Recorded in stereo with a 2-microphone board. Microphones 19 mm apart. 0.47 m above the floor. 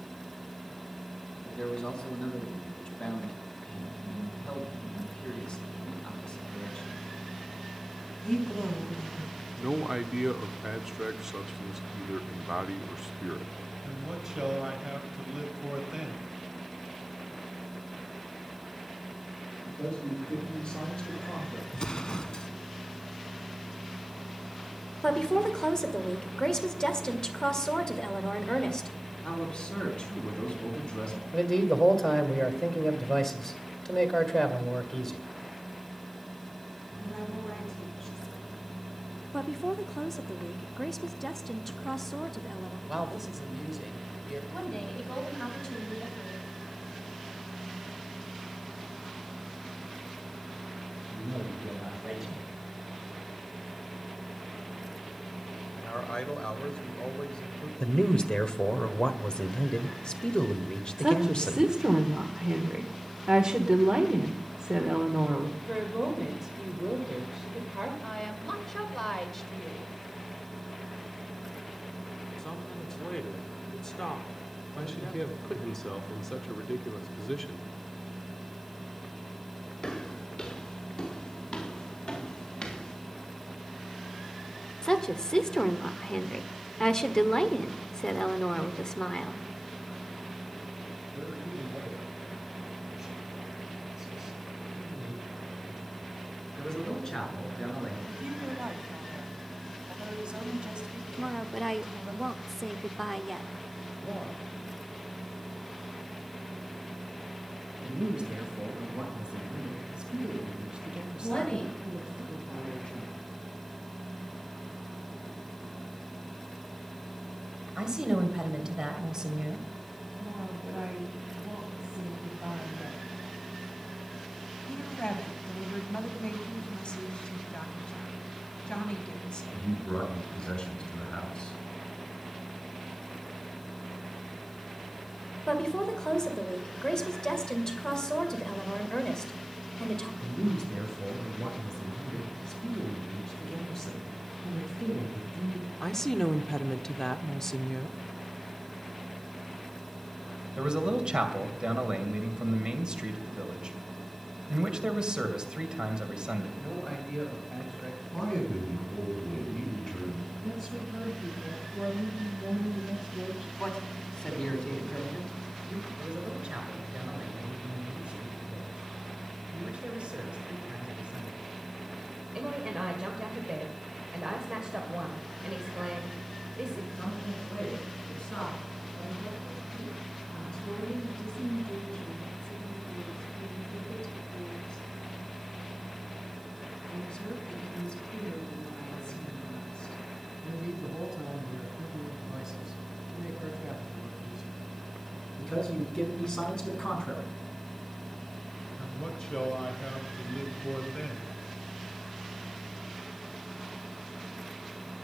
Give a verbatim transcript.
There was also another lever which bound him and held him imperiously in the opposite direction. No idea of abstract substance, either in body or spirit. And what shall I have to live for then? Does the fifteen signs to the contract. But before the close of the week, Grace was destined to cross swords with Eleanor and Ernest. How absurd, too, were those both addressed. Indeed, the whole time we are thinking of devices to make our traveling work easier. But before the close of the week, Grace was destined to cross swords with Eleanor. Wow, this is amusing. Here. One day, a golden opportunity occurred. You know you're not right. In our idle hours, we always include... The news, therefore, of what was in London speedily reached the Ganderson. Such a sister-in-law, Henry. I should delight in, said Eleanor. For a moment, bewildered, she departed. I am much obliged to you. Some minutes later, it stopped. Why should he have put himself in such a ridiculous position? Such a sister-in-law, Henry. I should delight in, said Eleanor with a smile. There was a little chapel down the lane. You were right, Father. Although it was only just tomorrow, but I won't say goodbye yet. Why? The news, therefore, of what was in London speedily reached the Ganderson. Lenny. I see no impediment to that, Monseigneur. No, but I won't say goodbye yet. Peter Rabbit delivered Mother Matron's message to Doctor John. Johnny didn't say. You brought his possessions to the house. But before the close of the week, Grace was destined to cross swords with Eleanor and Ernest, and the talk. The news, therefore, of what was in London speedily reached the Ganderson, and their feeling indeed. I see no impediment to that, Monseigneur. There was a little chapel down a lane leading from the main street of the village, in which there was service three times every Sunday. No idea of abstract. Quiet in the old way we returned. That's what heard people who are leaving one in the next village. What? Said the irritated president. There was a little chapel down a lane leading from the main street of the village, in which there was service three times every Sunday. Emily and I jumped out of bed, and I snatched up one and exclaimed, "This is something great." It stopped. Because you've given me signs to the contrary. And what shall I have to live for then?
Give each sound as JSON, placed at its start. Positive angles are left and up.
{"t": 1.4, "sound": "a man speaking", "side_deg": 70, "distance_m": 3.5}
{"t": 8.2, "sound": "a woman speaking", "side_deg": 50, "distance_m": 3.5}
{"t": 9.6, "sound": "a man speaking", "side_deg": -20, "distance_m": 0.7}
{"t": 13.8, "sound": "a man speaking", "side_deg": -25, "distance_m": 3.0}
{"t": 19.6, "sound": "a man speaking", "side_deg": 80, "distance_m": 8.0}
{"t": 21.7, "sound": "an explosion", "side_deg": 40, "distance_m": 0.8}
{"t": 25.0, "sound": "a woman speaking", "side_deg": 40, "distance_m": 1.8}
{"t": 29.2, "sound": "a man speaking", "side_deg": 70, "distance_m": 4.5}
{"t": 31.3, "sound": "a man speaking", "side_deg": 25, "distance_m": 2.0}
{"t": 37.0, "sound": "a woman speaking", "side_deg": 25, "distance_m": 6.5}
{"t": 39.3, "sound": "a woman speaking", "side_deg": 15, "distance_m": 0.7}
{"t": 42.9, "sound": "a woman speaking", "side_deg": 0, "distance_m": 1.5}
{"t": 44.5, "sound": "a woman speaking", "side_deg": 35, "distance_m": 3.5}
{"t": 51.1, "sound": "a man speaking", "side_deg": -25, "distance_m": 7.5}
{"t": 55.8, "sound": "a man speaking", "side_deg": 60, "distance_m": 1.5}
{"t": 57.8, "sound": "a man speaking", "side_deg": 55, "distance_m": 1.4}
{"t": 61.0, "sound": "a woman speaking", "side_deg": -45, "distance_m": 1.3}
{"t": 65.7, "sound": "a woman speaking", "side_deg": -15, "distance_m": 1.9}
{"t": 68.0, "sound": "a woman speaking", "side_deg": 25, "distance_m": 2.0}
{"t": 72.4, "sound": "a man speaking", "side_deg": 30, "distance_m": 1.4}
{"t": 74.8, "sound": "a man speaking", "side_deg": 15, "distance_m": 1.1}
{"t": 79.8, "sound": "footsteps", "side_deg": 50, "distance_m": 3.0}
{"t": 84.8, "sound": "a woman speaking", "side_deg": 40, "distance_m": 1.2}
{"t": 91.1, "sound": "a man speaking", "side_deg": -15, "distance_m": 7.5}
{"t": 96.6, "sound": "a man speaking", "side_deg": 30, "distance_m": 5.5}
{"t": 98.1, "sound": "a woman speaking", "side_deg": -65, "distance_m": 2.5}
{"t": 101.1, "sound": "a woman speaking", "side_deg": 5, "distance_m": 0.8}
{"t": 104.0, "sound": "a man speaking", "side_deg": 50, "distance_m": 2.0}
{"t": 107.8, "sound": "a man speaking", "side_deg": -50, "distance_m": 5.5}
{"t": 111.2, "sound": "a woman speaking", "side_deg": 80, "distance_m": 7.5}
{"t": 117.8, "sound": "a woman speaking", "side_deg": -40, "distance_m": 2.0}
{"t": 120.1, "sound": "a woman speaking", "side_deg": -50, "distance_m": 3.5}
{"t": 124.7, "sound": "a woman speaking", "side_deg": 65, "distance_m": 2.5}
{"t": 129.5, "sound": "a man speaking", "side_deg": 60, "distance_m": 6.0}
{"t": 135.5, "sound": "a woman speaking", "side_deg": 35, "distance_m": 1.9}
{"t": 140.2, "sound": "a man speaking", "side_deg": 30, "distance_m": 6.0}
{"t": 145.8, "sound": "a woman speaking", "side_deg": 25, "distance_m": 0.8}
{"t": 150.6, "sound": "a man speaking", "side_deg": -50, "distance_m": 2.5}
{"t": 156.6, "sound": "a man speaking", "side_deg": 0, "distance_m": 3.0}
{"t": 158.1, "sound": "a man speaking", "side_deg": 35, "distance_m": 5.0}
{"t": 160.4, "sound": "a woman speaking", "side_deg": 5, "distance_m": 5.0}
{"t": 163.6, "sound": "a man speaking", "side_deg": 55, "distance_m": 3.5}
{"t": 166.0, "sound": "a man speaking", "side_deg": -70, "distance_m": 5.5}
{"t": 172.3, "sound": "a woman speaking", "side_deg": -35, "distance_m": 1.9}
{"t": 176.9, "sound": "a man speaking", "side_deg": 75, "distance_m": 4.0}
{"t": 180.5, "sound": "a woman speaking", "side_deg": 45, "distance_m": 5.0}
{"t": 186.9, "sound": "a woman speaking", "side_deg": 75, "distance_m": 5.5}
{"t": 190.4, "sound": "a man speaking", "side_deg": -30, "distance_m": 3.5}
{"t": 195.4, "sound": "a man speaking", "side_deg": 40, "distance_m": 5.5}
{"t": 198.8, "sound": "a man speaking", "side_deg": 60, "distance_m": 2.5}